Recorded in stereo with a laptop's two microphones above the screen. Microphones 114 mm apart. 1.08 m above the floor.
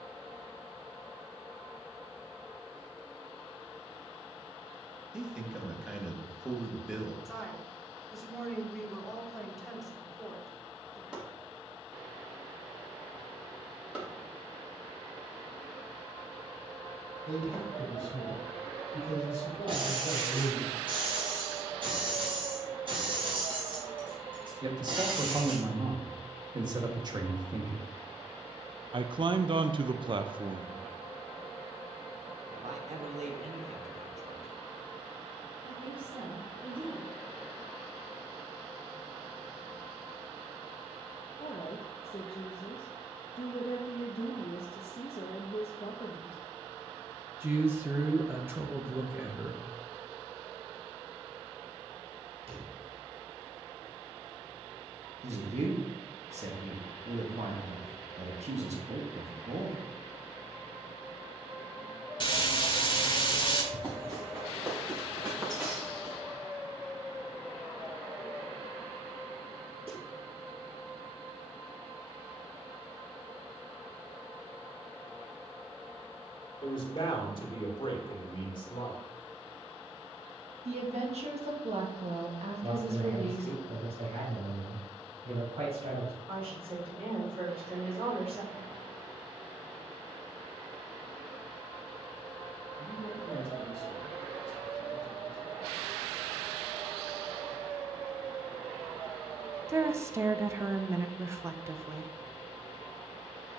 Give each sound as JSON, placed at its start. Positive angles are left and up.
{"t": 5.1, "sound": "a man speaking", "side_deg": -5, "distance_m": 1.5}
{"t": 7.2, "sound": "a woman speaking", "side_deg": 0, "distance_m": 2.0}
{"t": 11.1, "sound": "chopping", "side_deg": -10, "distance_m": 3.0}
{"t": 17.2, "sound": "a man speaking", "side_deg": 75, "distance_m": 3.0}
{"t": 19.7, "sound": "breaking glass", "side_deg": -45, "distance_m": 4.0}
{"t": 24.6, "sound": "a man speaking", "side_deg": -40, "distance_m": 1.5}
{"t": 28.9, "sound": "a man speaking", "side_deg": -45, "distance_m": 0.6}
{"t": 32.5, "sound": "a man speaking", "side_deg": -85, "distance_m": 1.2}
{"t": 35.6, "sound": "a woman speaking", "side_deg": -60, "distance_m": 3.0}
{"t": 41.4, "sound": "a woman speaking", "side_deg": 65, "distance_m": 0.6}
{"t": 47.4, "sound": "a man speaking", "side_deg": -20, "distance_m": 1.0}
{"t": 52.5, "sound": "a drawer", "side_deg": -65, "distance_m": 2.0}
{"t": 55.2, "sound": "a man speaking", "side_deg": -75, "distance_m": 1.3}
{"t": 62.2, "sound": "frying", "side_deg": 45, "distance_m": 1.7}
{"t": 63.7, "sound": "running footsteps", "side_deg": -40, "distance_m": 4.0}
{"t": 69.9, "sound": "a snare drum", "side_deg": -60, "distance_m": 4.0}
{"t": 76.6, "sound": "a man speaking", "side_deg": 45, "distance_m": 2.5}
{"t": 80.7, "sound": "a woman speaking", "side_deg": -65, "distance_m": 1.4}
{"t": 82.6, "sound": "a man speaking", "side_deg": -75, "distance_m": 4.5}
{"t": 86.3, "sound": "a woman speaking", "side_deg": -65, "distance_m": 4.0}
{"t": 92.8, "sound": "a man speaking", "side_deg": 55, "distance_m": 2.0}
{"t": 99.7, "sound": "a woman speaking", "side_deg": -25, "distance_m": 0.5}